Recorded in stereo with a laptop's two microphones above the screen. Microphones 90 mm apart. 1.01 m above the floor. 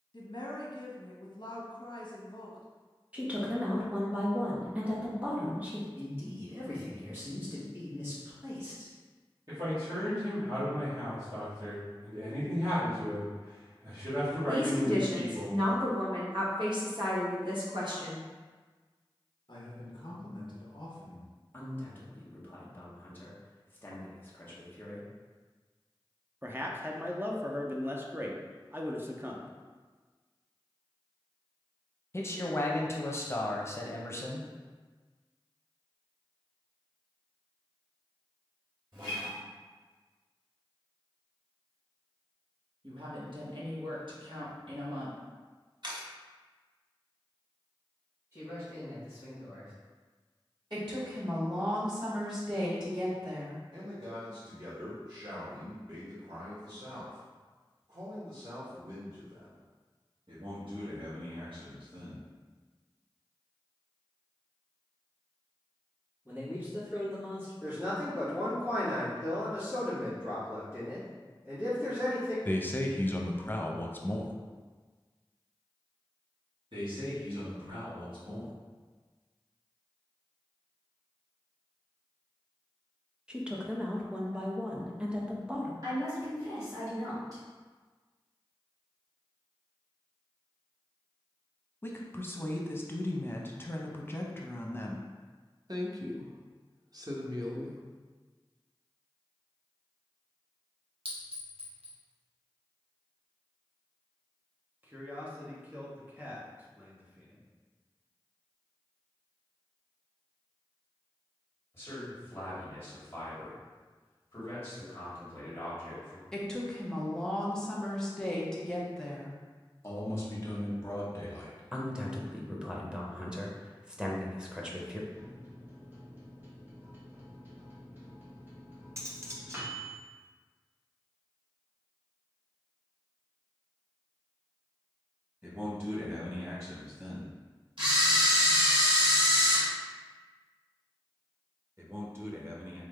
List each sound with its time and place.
0.1 s a woman speaking: 55° left (ahead or behind), 1.0 m
3.1 s a woman speaking: 15° right (ahead or behind), 0.9 m
6.0 s a man speaking: 25° right (ahead or behind), 1.4 m
9.5 s a man speaking: 50° right (ahead or behind), 1.5 m
14.5 s a woman speaking: 60° right (ahead or behind), 1.2 m
19.5 s a man speaking: 55° left (ahead or behind), 0.8 m
21.5 s a man speaking: 20° left (ahead or behind), 0.9 m
26.4 s a man speaking: 25° right (ahead or behind), 0.5 m
32.1 s a man speaking: 30° left (ahead or behind), 0.7 m
38.9 s a guitar: 55° right (ahead or behind), 1.9 m
42.8 s a woman speaking: 65° right (ahead or behind), 1.2 m
45.8 s a camera shutter: 55° right (ahead or behind), 0.8 m
48.3 s a man speaking: 30° right (ahead or behind), 1.5 m
50.7 s a woman speaking: 50° right (ahead or behind), 1.6 m
53.7 s a man speaking: 55° right (ahead or behind), 1.2 m
60.3 s a man speaking: 65° right (ahead or behind), 1.2 m
66.2 s a man speaking: 20° right (ahead or behind), 1.7 m
67.6 s a man speaking: 25° right (ahead or behind), 1.7 m
72.5 s a man speaking: 20° left (ahead or behind), 0.6 m
76.7 s a man speaking: 65° right (ahead or behind), 1.9 m
83.3 s a woman speaking: 10° right (ahead or behind), 0.6 m
85.8 s a woman speaking: 40° right (ahead or behind), 2.0 m
91.8 s a woman speaking: 25° left (ahead or behind), 0.7 m
95.7 s a woman speaking: 45° right (ahead or behind), 0.8 m
101.0 s a clink: 85° right, 1.1 m
104.8 s a man speaking: 20° right (ahead or behind), 0.8 m
111.7 s a man speaking: 25° left (ahead or behind), 1.5 m
116.3 s a woman speaking: 5° left (ahead or behind), 0.7 m
119.8 s a man speaking: 30° left (ahead or behind), 0.9 m
121.7 s a man speaking: 10° right (ahead or behind), 0.8 m
125.1 s a microwave: 20° right (ahead or behind), 0.8 m
129.0 s cutlery clinking: 30° right (ahead or behind), 0.7 m
135.4 s a man speaking: 30° right (ahead or behind), 1.3 m
137.8 s a camera shutter: 65° right (ahead or behind), 2.0 m
141.8 s a man speaking: 30° right (ahead or behind), 0.8 m